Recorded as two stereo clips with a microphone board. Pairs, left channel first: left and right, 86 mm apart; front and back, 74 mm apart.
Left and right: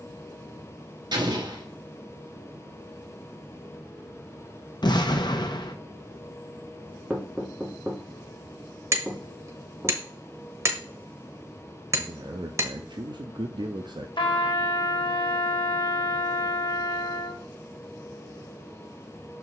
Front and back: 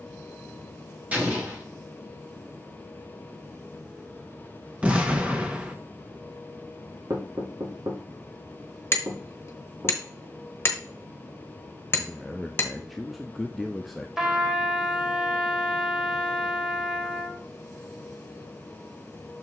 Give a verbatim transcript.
Choose a good deal of sex.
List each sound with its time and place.
1.1 s an explosion: 110° right, 1.9 m
4.8 s an explosion: 110° left, 0.9 m
7.1 s knocking: 165° right, 2 m
8.9 s hammering: 45° right, 0.9 m
12.0 s a man speaking: 90° right, 0.6 m
14.2 s a trumpet: 95° left, 1.5 m